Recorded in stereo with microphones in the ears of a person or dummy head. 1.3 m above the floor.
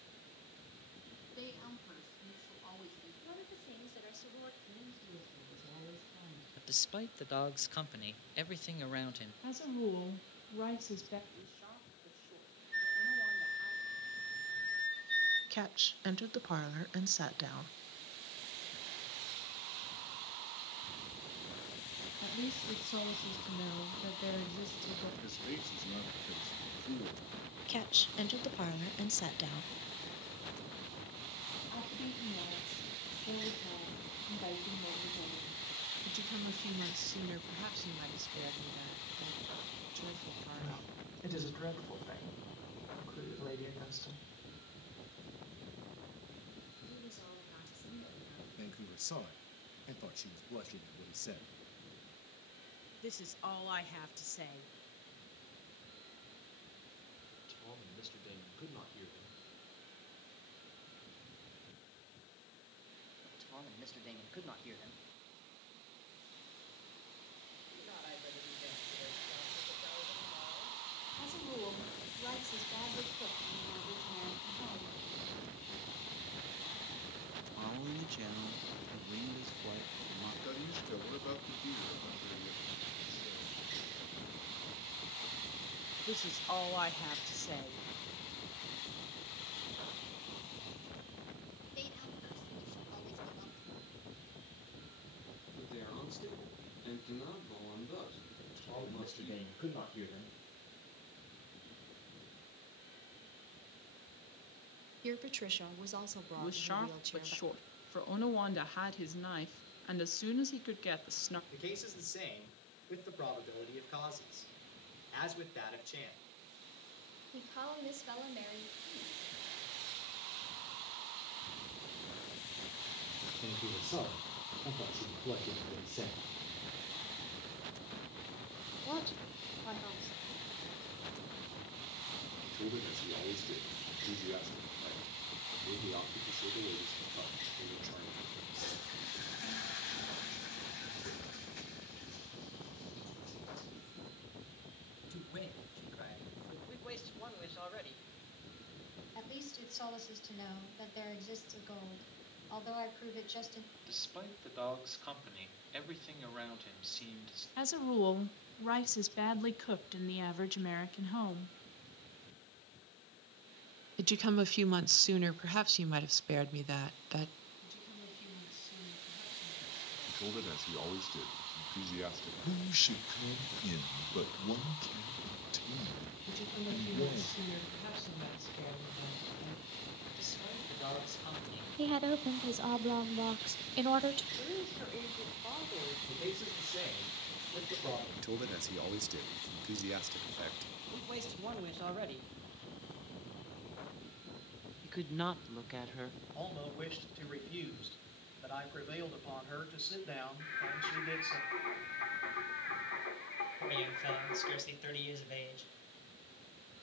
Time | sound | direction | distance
1.4 | a woman speaking | 20° left (ahead or behind) | 6 m
3.2 | a woman speaking | 70° left (ahead or behind) | 3 m
4.6 | a woman speaking | 35° right (ahead or behind) | 10 m
6.6 | a man speaking | 45° left (ahead or behind) | 0.5 m
9.4 | a woman speaking | 60° left (ahead or behind) | 1.2 m
11.3 | a woman speaking | 40° right (ahead or behind) | 3 m
12.7 | a flute | 5° left (ahead or behind) | 4.5 m
15.5 | a woman speaking | 75° right (ahead or behind) | 0.7 m
22.2 | a woman speaking | 60° left (ahead or behind) | 1.4 m
25.2 | a man speaking | 50° left (ahead or behind) | 1.5 m
27.7 | a woman speaking | 45° left (ahead or behind) | 0.7 m
31.7 | a woman speaking | 40° left (ahead or behind) | 2.5 m
36.0 | a woman speaking | 60° right (ahead or behind) | 1.1 m
40.5 | a woman speaking | 20° left (ahead or behind) | 4.5 m
46.8 | a woman speaking | 70° left (ahead or behind) | 3 m
48.6 | a man speaking | 65° left (ahead or behind) | 1.0 m
53.0 | a woman speaking | 55° left (ahead or behind) | 0.9 m
57.3 | a man speaking | 30° left (ahead or behind) | 3.5 m
63.2 | a man speaking | 5° left (ahead or behind) | 1.6 m
67.7 | a man speaking | 50° right (ahead or behind) | 3 m
71.2 | a woman speaking | 15° left (ahead or behind) | 3.5 m
77.6 | a man speaking | 70° right (ahead or behind) | 0.7 m
80.4 | a man speaking | 70° left (ahead or behind) | 1.5 m
86.1 | a woman speaking | 15° left (ahead or behind) | 0.8 m
91.8 | a woman speaking | 55° left (ahead or behind) | 2.5 m
95.5 | a man speaking | 40° left (ahead or behind) | 8.5 m
98.4 | a man speaking | 35° left (ahead or behind) | 5.5 m
105.0 | a woman speaking | 55° right (ahead or behind) | 1.2 m
106.4 | a woman speaking | 70° left (ahead or behind) | 1.1 m
111.5 | a man speaking | 70° left (ahead or behind) | 3 m
117.3 | a woman speaking | 50° right (ahead or behind) | 3 m
123.4 | a man speaking | 15° left (ahead or behind) | 3 m
128.8 | a woman speaking | 15° left (ahead or behind) | 2.5 m
132.5 | a man speaking | 45° right (ahead or behind) | 2.5 m
138.5 | a toilet flushing | 65° left (ahead or behind) | 4.5 m
145.1 | a man speaking | 85° left | 6.5 m
146.7 | a man speaking | 10° left (ahead or behind) | 3 m
149.2 | a woman speaking | 25° left (ahead or behind) | 4.5 m
153.7 | a man speaking | 5° right (ahead or behind) | 2.5 m
157.6 | a woman speaking | 75° left (ahead or behind) | 0.9 m
164.0 | a woman speaking | 75° right (ahead or behind) | 0.5 m
167.6 | a woman speaking | 60° left (ahead or behind) | 5.5 m
170.1 | a man speaking | centre (ahead or behind) | 1.2 m
172.4 | a man speaking | 75° left (ahead or behind) | 1.1 m
176.3 | a woman speaking | 55° left (ahead or behind) | 5 m
180.1 | a man speaking | 40° left (ahead or behind) | 9 m
181.8 | a woman speaking | 30° right (ahead or behind) | 0.6 m
184.4 | a woman speaking | centre (ahead or behind) | 3 m
186.1 | a man speaking | 5° right (ahead or behind) | 9 m
188.2 | a man speaking | 55° right (ahead or behind) | 0.9 m
190.9 | a man speaking | 35° right (ahead or behind) | 1.6 m
194.8 | a woman speaking | centre (ahead or behind) | 0.5 m
196.3 | a man speaking | 10° left (ahead or behind) | 4 m
200.4 | singing | 70° left (ahead or behind) | 5 m
203.6 | a man speaking | 50° left (ahead or behind) | 4.5 m